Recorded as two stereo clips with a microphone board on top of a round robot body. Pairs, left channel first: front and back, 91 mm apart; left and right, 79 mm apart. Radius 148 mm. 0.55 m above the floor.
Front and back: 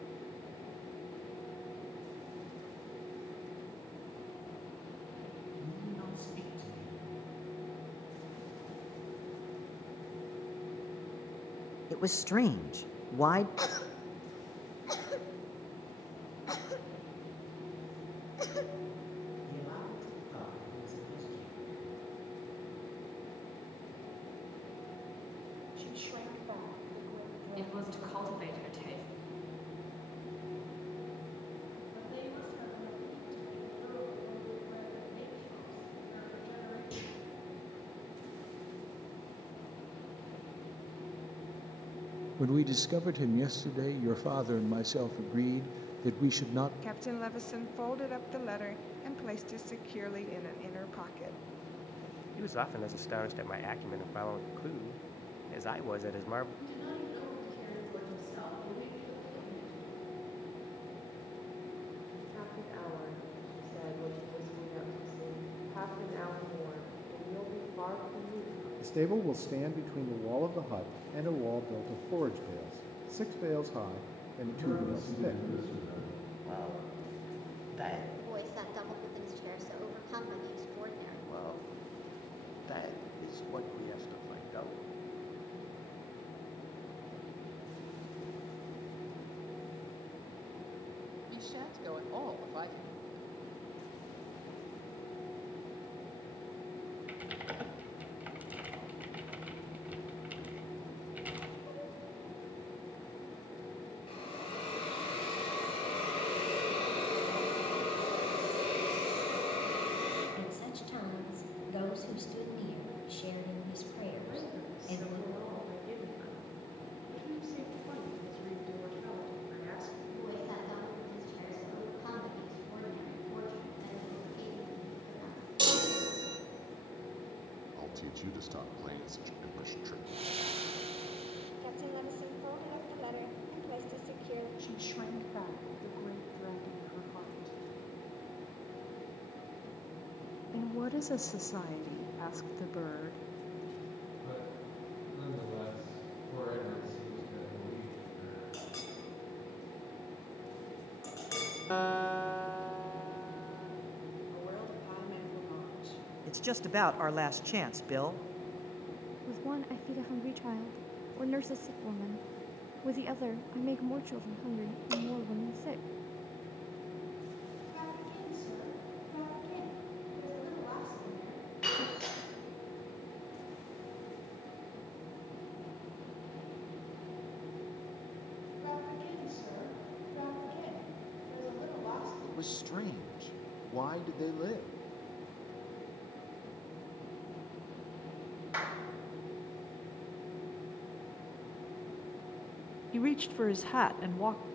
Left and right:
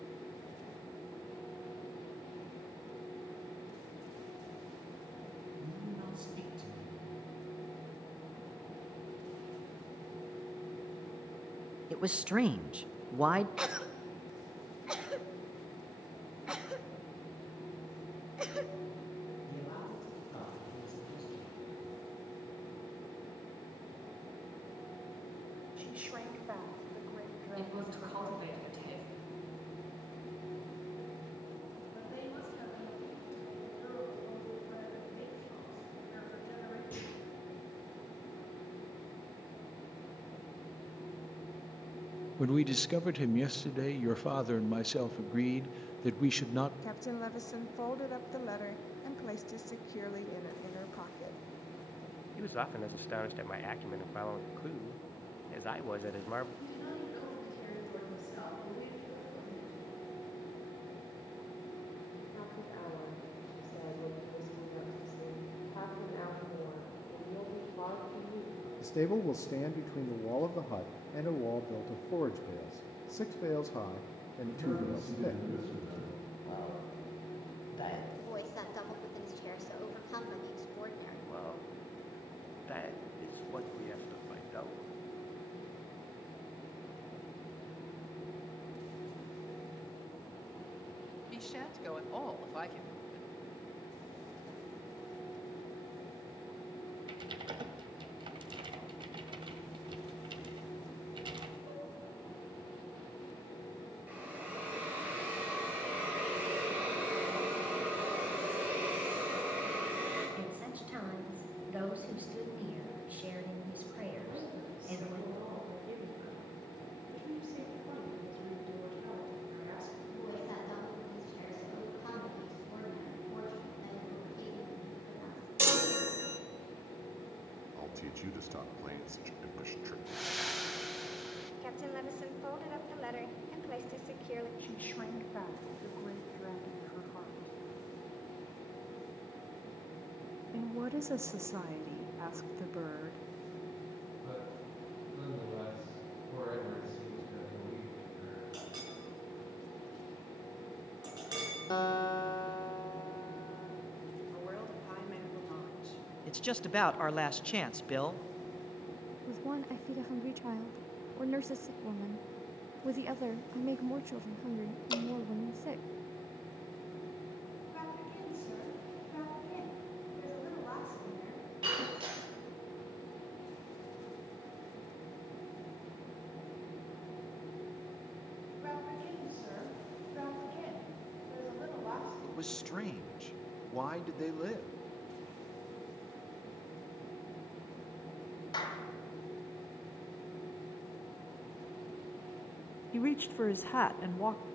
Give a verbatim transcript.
Do not speak to me. It was strange. Why? It was to cultivate a taste. But they must have believed the girl only read the pictures for a generation. When we discovered him yesterday, your father and myself agreed that we should not... Captain Levison folded up the letter and placed it securely in an inner pocket. He was often as astonished at my acumen in following a clue as I was at his marvel. He did not even open the carrier door himself, but waited for the footman to. Half an hour, she said when she whispered out to sleep. Half an hour more, and you'll be far from me. The stable will stand between the wall of the hut and a wall built of forage bales, six bales high and two bales thick. Well, that... The boy sat doubled within his chair, so overcome by the extraordinary. Well, that is what we have to find out. We shan't go at all if I can help it. At such times, those who stood near shared in his prayers, and when all were really good. What do you say funny as you read the mortality? I asked. The boy sat down in his chair, so overcome by the extraordinary fortune that he was repeating and he could not speak. I'll teach you to stop playing such impish tricks. Captain Levison folded up the letter and placed it securely. She shrank back with a great dread in her heart. And what is a society? Asked the bird. But nonetheless, forever it seems to have believed her. A world of high-medical knowledge. It's just about our last chance, Bill. With one, I feed a hungry child, or nurse a sick woman. With the other, I make more children hungry and more women sick. Grab the kin, sir. Grab the kin. There's a little lass in there. Grab the kin, sir. Grab the kin. There's a little lass. It was strange. Why did they live? He reached for his hat and walked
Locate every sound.
5.6 s a man speaking: 75° right, 5 m
11.9 s a man speaking: 25° right, 0.7 m
13.6 s a cough: 15° right, 0.9 m
19.5 s a man speaking: 50° left, 9 m
25.8 s a woman speaking: 155° right, 3 m
27.6 s a woman speaking: 95° right, 7 m
31.9 s a woman speaking: 30° left, 5 m
36.9 s a clunk: 20° left, 8 m
42.4 s a man speaking: 175° left, 0.7 m
46.8 s a woman speaking: 80° left, 1.0 m
52.4 s a man speaking: 40° left, 0.7 m
56.6 s a woman speaking: 40° left, 9.5 m
62.3 s a woman speaking: 75° left, 3 m
68.8 s a man speaking: 125° left, 1.0 m
74.4 s a man speaking: 50° right, 8 m
76.4 s a man speaking: 95° left, 6 m
78.2 s a woman speaking: 130° left, 2.5 m
81.3 s a man speaking: 25° left, 1.5 m
91.3 s a woman speaking: 175° left, 1.6 m
97.1 s typing on a keyboard: 105° right, 1.3 m
101.7 s dishes clattering: 70° right, 4 m
104.1 s a hiss: 20° right, 6 m
110.4 s a woman speaking: 20° right, 3.5 m
114.2 s a woman speaking: 95° right, 8.5 m
120.1 s a woman speaking: 45° left, 5 m
125.6 s a chime: 150° right, 2.0 m
127.8 s a man speaking: 140° right, 1.6 m
130.1 s breathing: straight behind, 1.5 m
131.6 s a woman speaking: 165° right, 2.5 m
134.6 s a woman speaking: 25° left, 1.9 m
140.5 s a woman speaking: 45° right, 1.1 m
144.2 s a man speaking: 40° right, 6.5 m
148.5 s a clink: 55° right, 5.5 m
151.7 s a guitar: 70° left, 2.5 m
154.3 s a woman speaking: 10° left, 3.5 m
156.3 s a man speaking: 155° left, 0.8 m
159.3 s a woman speaking: 130° right, 0.7 m
164.9 s dripping: 120° left, 0.6 m
167.7 s a woman speaking: 25° left, 6 m
171.6 s breaking glass: 80° right, 7 m
178.6 s a woman speaking: 20° right, 6 m
182.2 s a man speaking: 10° left, 1.1 m
188.5 s a clap: 105° left, 3.5 m
192.9 s a woman speaking: 60° left, 0.7 m